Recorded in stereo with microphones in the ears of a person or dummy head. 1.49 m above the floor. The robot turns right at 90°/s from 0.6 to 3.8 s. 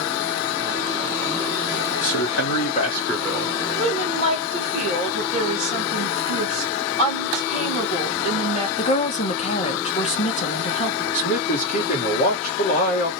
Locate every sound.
2.0 s a man speaking: 75° left, 0.9 m; by 3.5 s 150° right, 0.9 m
3.8 s a woman speaking: 30° left (ahead or behind), 1.4 m
8.8 s a woman speaking: 35° left (ahead or behind), 0.6 m
11.1 s a man speaking: 40° left (ahead or behind), 1.1 m